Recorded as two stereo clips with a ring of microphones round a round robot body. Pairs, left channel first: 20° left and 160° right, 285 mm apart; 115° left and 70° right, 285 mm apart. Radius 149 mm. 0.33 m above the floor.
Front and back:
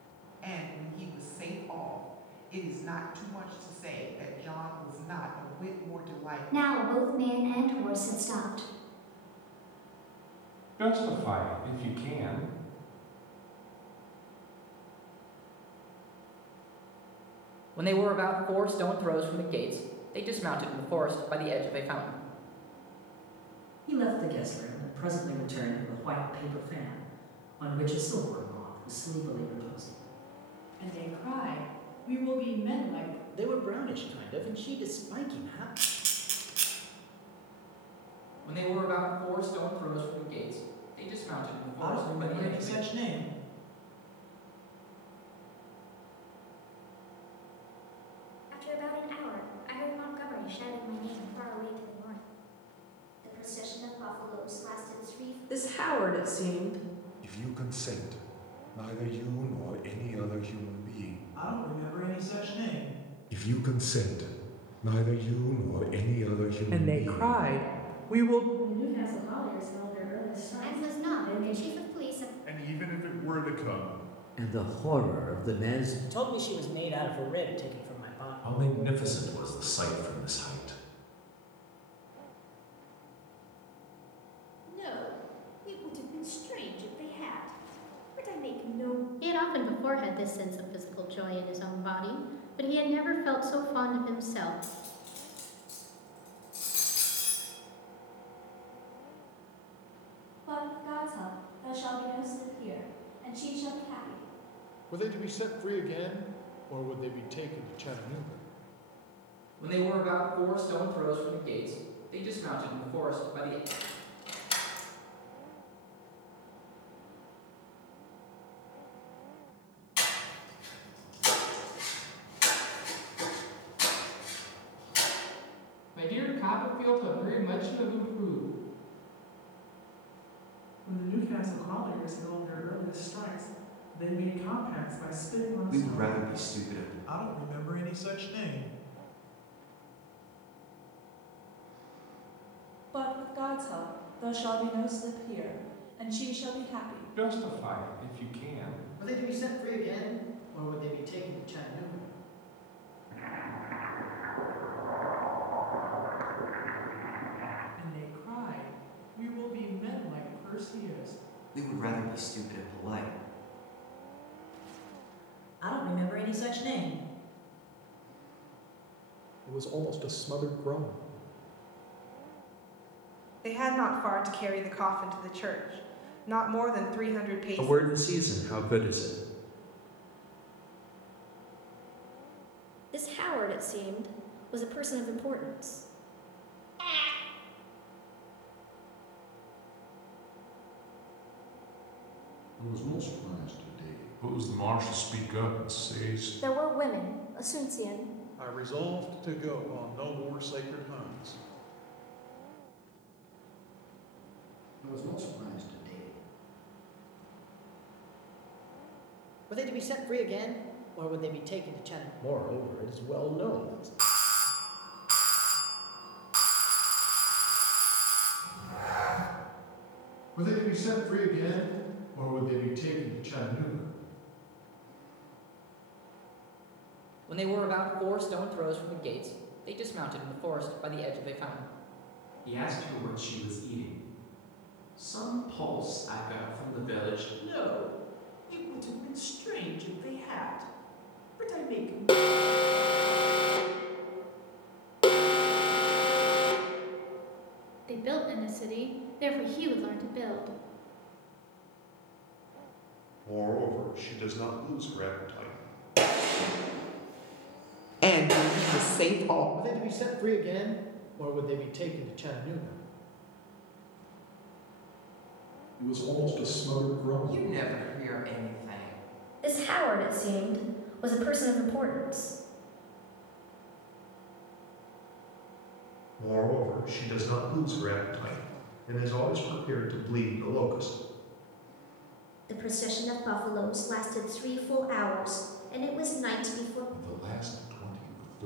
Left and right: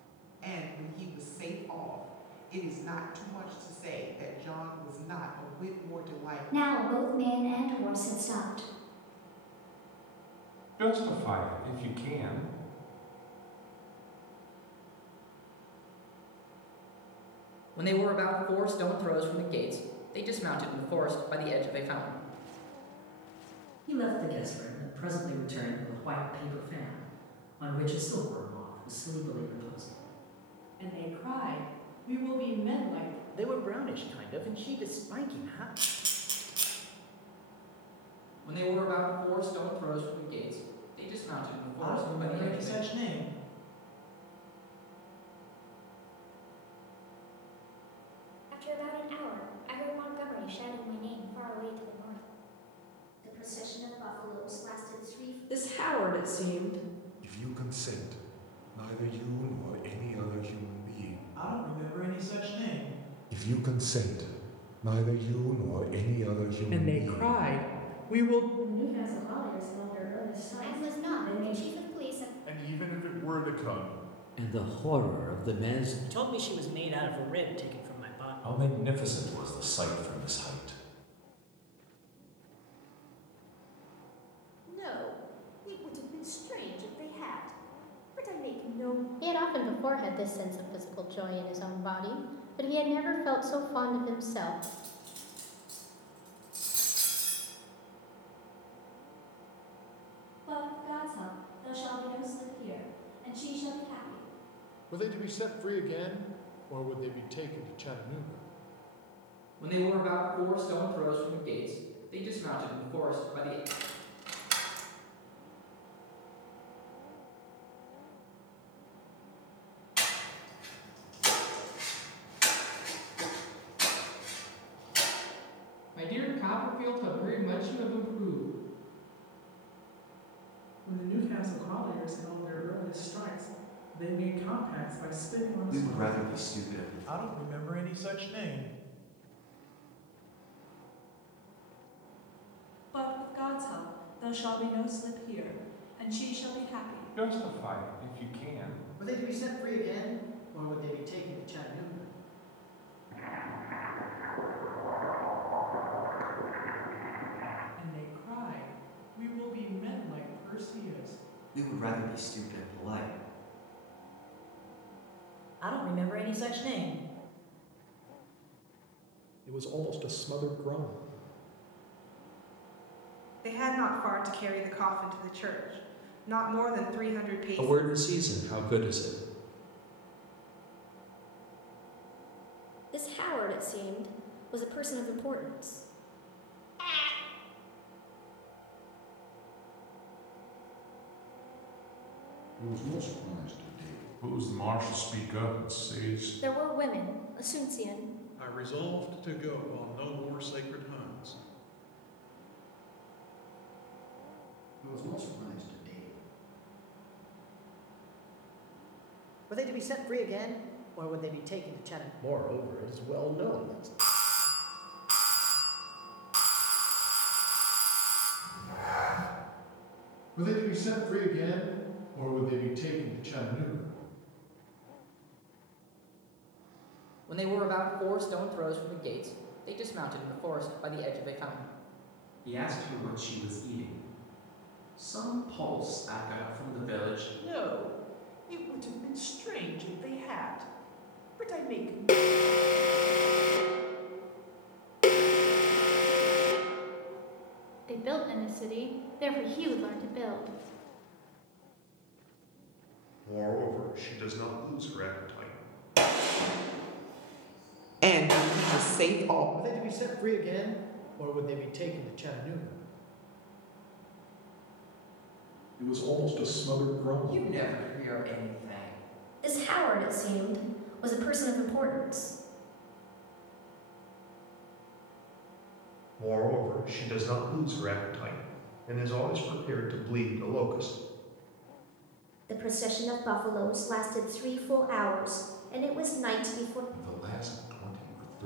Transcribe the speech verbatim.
And when he was safe off, it is not too much to say that John was not a whit more delightful. Now both man and horse had stopped. Justify it if you can. When they were about four stone throws from the gates, they dismounted in the forest by the edge of a fountain. He left the guest room and presently returned with a white paper fan, on which a silver moth was sleepily reposing. And they cried, "We will be men-like." They were brownish, kind of, and she a spiky hat. When they were about four stone throws from the gates, they dismounted in the forest by the edge of such name. After about an hour, I heard Montgomery shouting my name far away to the north. The procession of buffaloes lasted three. This Howard, it seemed. If you consent, neither you nor any other human being. I don't remember any such name. If you consent, neither you nor any other human being. And they being. cried, "We will." The Newcastle Colliers held their early strike. It was not the chief of police. And even if it were to come. And the horror of the man's. Told me she was made out of a rib taken from my body. How magnificent was the sight from this height. No, it would have been strange if they had. But I make no. He had often before had this sense of physical joy in his own body, but he had never felt so fond of himself. But God's help, there shall be no slip here, and she shall be happy. Were they to be set free again, or would they be taken to Chattanooga? When they were about four stone throws from the gates, they dismounted in the forest by the edge. My dear Copperfield, how very much you have improved. When the Newcastle Colliers held their earliest strikes, they made compacts by spitting on the We would rather be stupid. I don't remember any such name. But with God's help, there shall be no slip here, and she shall be happy. Justify it if you can. Were they to be set free again, or would they be taken to Chattanooga? And they cried, "We will be men like Perseus." We would rather be stupid and polite. I don't remember any such name. It was almost a smothered groan. They had not far to carry the coffin to the church, not more than three hundred paces. A word in season, how good is it? This Howard, it seemed, was a person of importance. I was more surprised today. What was the marshal speak up and say? There were women, Asuncion. I resolved to go on no more sacred hunts. I was not surprised today. Were they to be set free again, or would they be taken to Chattanooga? Moreover, it is well known that Were they to be set free again, or would they be taken to Chattanooga? When they were about four stone throws from the gates, they dismounted in the forest by the edge of a fountain. He asked her what she was eating. Some pulse I got from the village. No, it would have been strange if they had. But I make They built in the city, therefore he would learn to build. Moreover, she does not lose her appetite. And when he was safe off, were they to be set free again, or would they be taken to Chattanooga? It was almost a smothered groan. You never hear anything. This Howard, it seemed, was a person of importance. Moreover, she does not lose her appetite, and is always prepared to bleed a locust. The procession of buffaloes lasted three full hours, and it was night before the last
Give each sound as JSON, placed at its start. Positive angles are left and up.
{"t": 0.4, "sound": "a woman speaking", "azimuth_deg": -75, "distance_m": 2.0}
{"t": 6.5, "sound": "a woman speaking", "azimuth_deg": -130, "distance_m": 4.0}
{"t": 10.8, "sound": "a man speaking", "azimuth_deg": -80, "distance_m": 2.0}
{"t": 17.8, "sound": "a man speaking", "azimuth_deg": 120, "distance_m": 1.2}
{"t": 23.9, "sound": "a man speaking", "azimuth_deg": -125, "distance_m": 3.5}
{"t": 30.8, "sound": "a woman speaking", "azimuth_deg": 0, "distance_m": 3.0}
{"t": 33.3, "sound": "a man speaking", "azimuth_deg": -140, "distance_m": 1.0}
{"t": 35.8, "sound": "a camera shutter", "azimuth_deg": -135, "distance_m": 1.5}
{"t": 38.5, "sound": "a man speaking", "azimuth_deg": 35, "distance_m": 3.5}
{"t": 41.8, "sound": "a man speaking", "azimuth_deg": -170, "distance_m": 3.0}
{"t": 48.5, "sound": "a woman speaking", "azimuth_deg": -10, "distance_m": 1.7}
{"t": 53.2, "sound": "a woman speaking", "azimuth_deg": -170, "distance_m": 3.5}
{"t": 55.5, "sound": "a woman speaking", "azimuth_deg": 85, "distance_m": 1.4}
{"t": 57.2, "sound": "a man speaking", "azimuth_deg": -65, "distance_m": 1.4}
{"t": 61.4, "sound": "a man speaking", "azimuth_deg": 0, "distance_m": 3.0}
{"t": 63.3, "sound": "a man speaking", "azimuth_deg": 5, "distance_m": 1.1}
{"t": 66.7, "sound": "a woman speaking", "azimuth_deg": 130, "distance_m": 0.9}
{"t": 68.6, "sound": "a woman speaking", "azimuth_deg": -15, "distance_m": 2.5}
{"t": 70.6, "sound": "a woman speaking", "azimuth_deg": -130, "distance_m": 1.9}
{"t": 72.5, "sound": "a man speaking", "azimuth_deg": 50, "distance_m": 1.5}
{"t": 74.4, "sound": "a man speaking", "azimuth_deg": 80, "distance_m": 0.8}
{"t": 76.0, "sound": "a man speaking", "azimuth_deg": -50, "distance_m": 1.1}
{"t": 78.4, "sound": "a man speaking", "azimuth_deg": 0, "distance_m": 1.9}
{"t": 84.7, "sound": "a woman speaking", "azimuth_deg": 45, "distance_m": 1.5}
{"t": 89.2, "sound": "a woman speaking", "azimuth_deg": 40, "distance_m": 1.1}
{"t": 94.6, "sound": "cutlery clinking", "azimuth_deg": 5, "distance_m": 2.5}
{"t": 100.5, "sound": "a woman speaking", "azimuth_deg": -140, "distance_m": 2.5}
{"t": 104.9, "sound": "a man speaking", "azimuth_deg": 65, "distance_m": 0.9}
{"t": 109.6, "sound": "a man speaking", "azimuth_deg": -155, "distance_m": 4.0}
{"t": 113.7, "sound": "keys jangling", "azimuth_deg": -45, "distance_m": 1.4}
{"t": 120.0, "sound": "breathing", "azimuth_deg": 25, "distance_m": 4.0}
{"t": 126.0, "sound": "a woman speaking", "azimuth_deg": 55, "distance_m": 3.0}
{"t": 130.9, "sound": "a woman speaking", "azimuth_deg": 5, "distance_m": 3.5}
{"t": 135.7, "sound": "a man speaking", "azimuth_deg": 180, "distance_m": 1.9}
{"t": 137.1, "sound": "a man speaking", "azimuth_deg": 15, "distance_m": 1.6}
{"t": 142.9, "sound": "a woman speaking", "azimuth_deg": 130, "distance_m": 1.4}
{"t": 147.2, "sound": "a man speaking", "azimuth_deg": -165, "distance_m": 2.5}
{"t": 149.0, "sound": "a man speaking", "azimuth_deg": 35, "distance_m": 4.0}
{"t": 153.1, "sound": "boiling", "azimuth_deg": -125, "distance_m": 1.6}
{"t": 157.8, "sound": "a woman speaking", "azimuth_deg": -135, "distance_m": 3.0}
{"t": 161.5, "sound": "a man speaking", "azimuth_deg": 45, "distance_m": 2.5}
{"t": 165.6, "sound": "a man speaking", "azimuth_deg": 15, "distance_m": 1.8}
{"t": 169.5, "sound": "a man speaking", "azimuth_deg": -95, "distance_m": 1.0}
{"t": 173.4, "sound": "a woman speaking", "azimuth_deg": -70, "distance_m": 1.6}
{"t": 177.6, "sound": "a man speaking", "azimuth_deg": -45, "distance_m": 1.2}
{"t": 182.9, "sound": "a woman speaking", "azimuth_deg": 160, "distance_m": 0.9}
{"t": 186.8, "sound": "breathing", "azimuth_deg": 135, "distance_m": 1.4}
{"t": 192.6, "sound": "a man speaking", "azimuth_deg": -5, "distance_m": 3.5}
{"t": 194.2, "sound": "a man speaking", "azimuth_deg": -150, "distance_m": 2.0}
{"t": 196.4, "sound": "a woman speaking", "azimuth_deg": 95, "distance_m": 0.9}
{"t": 198.4, "sound": "a man speaking", "azimuth_deg": 130, "distance_m": 1.1}
{"t": 204.8, "sound": "a man speaking", "azimuth_deg": -130, "distance_m": 4.0}
{"t": 209.5, "sound": "a man speaking", "azimuth_deg": -130, "distance_m": 0.8}
{"t": 212.2, "sound": "a man speaking", "azimuth_deg": -30, "distance_m": 1.2}
{"t": 214.0, "sound": "a doorbell", "azimuth_deg": -115, "distance_m": 1.8}
{"t": 218.4, "sound": "a cat meowing", "azimuth_deg": 170, "distance_m": 2.0}
{"t": 220.4, "sound": "a man speaking", "azimuth_deg": 55, "distance_m": 3.5}
{"t": 227.3, "sound": "a man speaking", "azimuth_deg": -125, "distance_m": 1.0}
{"t": 232.4, "sound": "a man speaking", "azimuth_deg": 15, "distance_m": 3.5}
{"t": 237.3, "sound": "a woman speaking", "azimuth_deg": 25, "distance_m": 1.8}
{"t": 242.1, "sound": "an alarm", "azimuth_deg": 80, "distance_m": 0.6}
{"t": 247.9, "sound": "a woman speaking", "azimuth_deg": -150, "distance_m": 1.2}
{"t": 253.2, "sound": "a man speaking", "azimuth_deg": 80, "distance_m": 1.8}
{"t": 256.0, "sound": "a gunshot", "azimuth_deg": -95, "distance_m": 2.0}
{"t": 258.0, "sound": "a woman speaking", "azimuth_deg": -25, "distance_m": 0.9}
{"t": 259.6, "sound": "a man speaking", "azimuth_deg": -105, "distance_m": 0.9}
{"t": 265.8, "sound": "a man speaking", "azimuth_deg": 20, "distance_m": 4.0}
{"t": 267.2, "sound": "a woman speaking", "azimuth_deg": -135, "distance_m": 2.5}
{"t": 269.4, "sound": "a woman speaking", "azimuth_deg": -75, "distance_m": 2.0}
{"t": 276.2, "sound": "a man speaking", "azimuth_deg": 15, "distance_m": 1.9}
{"t": 282.5, "sound": "a woman speaking", "azimuth_deg": 10, "distance_m": 1.0}
{"t": 286.9, "sound": "a man speaking", "azimuth_deg": -95, "distance_m": 2.5}